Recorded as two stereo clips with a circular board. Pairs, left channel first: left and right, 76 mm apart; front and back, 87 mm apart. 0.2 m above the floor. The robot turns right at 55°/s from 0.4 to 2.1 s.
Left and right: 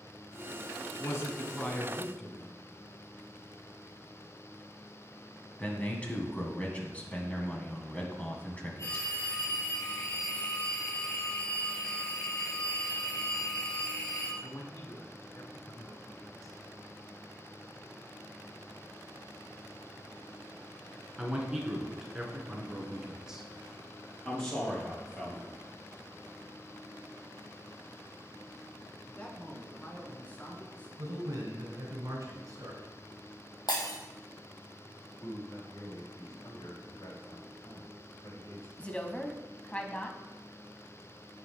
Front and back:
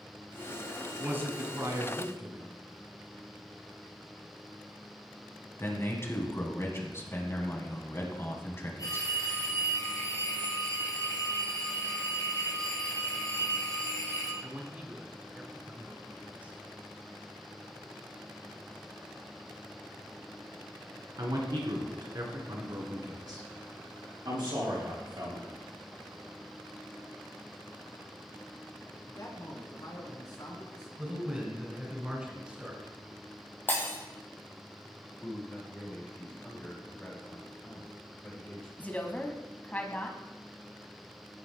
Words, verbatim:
Was it the cry of victory? Then they too grow rich and spend their money on red cloth and trinkets. I went eagerly every time I I went eagerly to every unbroken gates. I'm sorry how it felt. At that moment, the pilot had stopped this little wind that had the marching start. Ooh, not really. He's under the gratifying time. But it is it over? Cried Dot.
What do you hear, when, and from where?
1.0 s a man speaking: 115° left, 1.9 m; by 2.5 s 175° left, 1.9 m
5.6 s a man speaking: 30° left, 1.9 m
8.8 s a phone ringing: 40° left, 3.5 m
14.4 s a man speaking: 110° left, 1.7 m
21.2 s a man speaking: 170° right, 2.5 m
24.2 s a man speaking: 170° left, 4 m
29.1 s a man speaking: 25° left, 2.5 m
31.0 s a man speaking: 105° right, 2 m
33.7 s breaking glass: 65° left, 2 m
35.2 s a man speaking: 75° left, 4.5 m
38.8 s a woman speaking: 40° left, 1.2 m